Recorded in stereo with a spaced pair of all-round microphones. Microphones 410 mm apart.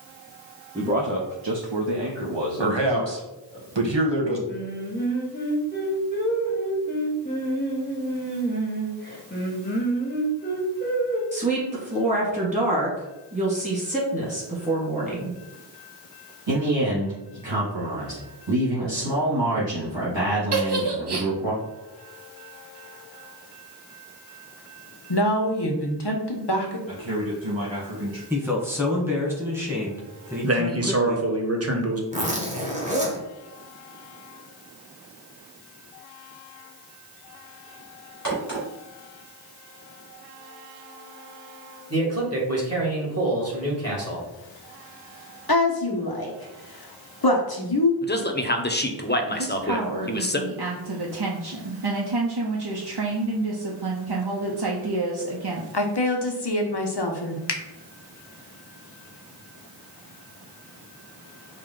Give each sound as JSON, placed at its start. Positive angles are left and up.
{"t": 0.8, "sound": "a man speaking", "side_deg": -10, "distance_m": 0.7}
{"t": 2.6, "sound": "a man speaking", "side_deg": -75, "distance_m": 1.2}
{"t": 4.5, "sound": "singing", "side_deg": 25, "distance_m": 1.0}
{"t": 11.3, "sound": "a woman speaking", "side_deg": -15, "distance_m": 1.8}
{"t": 16.5, "sound": "a man speaking", "side_deg": -65, "distance_m": 2.0}
{"t": 20.5, "sound": "a giggle", "side_deg": -65, "distance_m": 0.7}
{"t": 25.1, "sound": "a woman speaking", "side_deg": 65, "distance_m": 0.9}
{"t": 26.9, "sound": "a man speaking", "side_deg": -80, "distance_m": 1.5}
{"t": 28.3, "sound": "a man speaking", "side_deg": -5, "distance_m": 1.3}
{"t": 30.4, "sound": "a man speaking", "side_deg": -35, "distance_m": 0.8}
{"t": 32.1, "sound": "a zipper", "side_deg": -15, "distance_m": 1.0}
{"t": 38.2, "sound": "a crack", "side_deg": -40, "distance_m": 2.0}
{"t": 41.9, "sound": "a man speaking", "side_deg": -35, "distance_m": 1.5}
{"t": 45.5, "sound": "a woman speaking", "side_deg": 55, "distance_m": 0.9}
{"t": 48.0, "sound": "a man speaking", "side_deg": 25, "distance_m": 0.6}
{"t": 49.4, "sound": "a woman speaking", "side_deg": -65, "distance_m": 0.6}
{"t": 55.7, "sound": "a woman speaking", "side_deg": 60, "distance_m": 0.8}
{"t": 57.5, "sound": "a finger snap", "side_deg": 65, "distance_m": 0.7}